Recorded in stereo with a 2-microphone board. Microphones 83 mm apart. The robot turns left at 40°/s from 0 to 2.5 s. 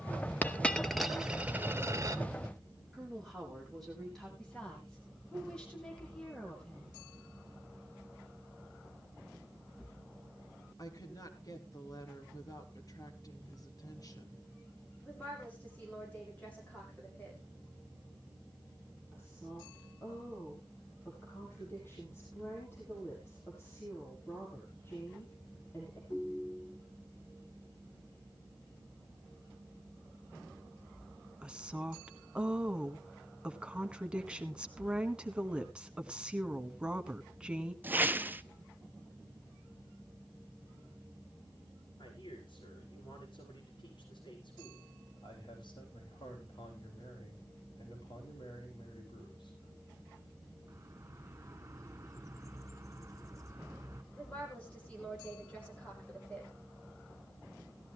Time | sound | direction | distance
0.4 | a dropped coin | 20° left (ahead or behind) | 0.9 m
2.9 | a woman speaking | 5° left (ahead or behind) | 8 m
4.4 | a woman speaking | 10° left (ahead or behind) | 4.5 m
10.8 | a woman speaking | 45° left (ahead or behind) | 3 m
15.0 | a woman speaking | 15° left (ahead or behind) | 7 m
19.1 | a woman speaking | 25° left (ahead or behind) | 5 m
26.1 | a ringtone | 40° left (ahead or behind) | 4.5 m
31.4 | a woman speaking | 10° right (ahead or behind) | 1.3 m
37.8 | a whoosh | 25° right (ahead or behind) | 0.6 m
42.0 | a man speaking | 70° left (ahead or behind) | 8.5 m
45.2 | a man speaking | 65° left (ahead or behind) | 8 m
50.7 | a bird | 35° right (ahead or behind) | 2 m
54.1 | a woman speaking | 15° left (ahead or behind) | 7 m